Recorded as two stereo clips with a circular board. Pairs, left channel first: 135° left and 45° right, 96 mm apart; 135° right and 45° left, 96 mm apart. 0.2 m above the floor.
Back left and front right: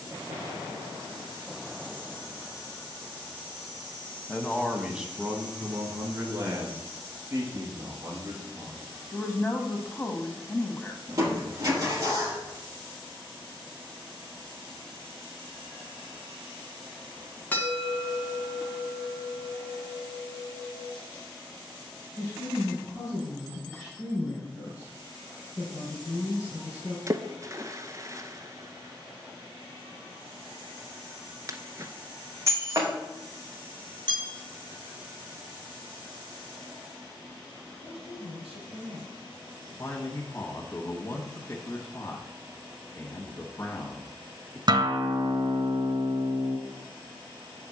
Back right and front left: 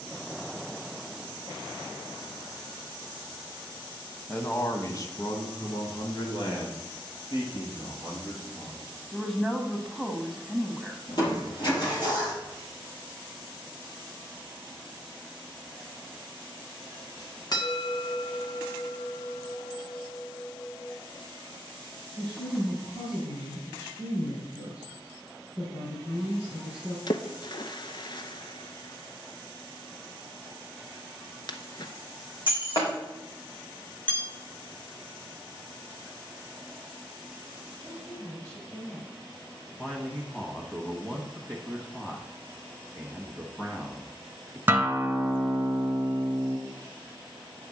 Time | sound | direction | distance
4.3 | a man speaking | straight behind | 1.0 m
9.1 | a woman speaking | 145° left | 1.1 m
11.1 | crushing | 100° right | 5 m
17.5 | a bell | 160° right | 1.9 m
22.2 | a woman speaking | 175° right | 4 m
27.1 | a splash | 100° right | 0.6 m
32.5 | breaking glass | 105° right | 4 m
34.1 | a bell | 70° right | 3 m
37.8 | a woman speaking | 60° right | 4.5 m
39.8 | a man speaking | 155° left | 1.3 m
44.7 | a guitar | 20° right | 1.1 m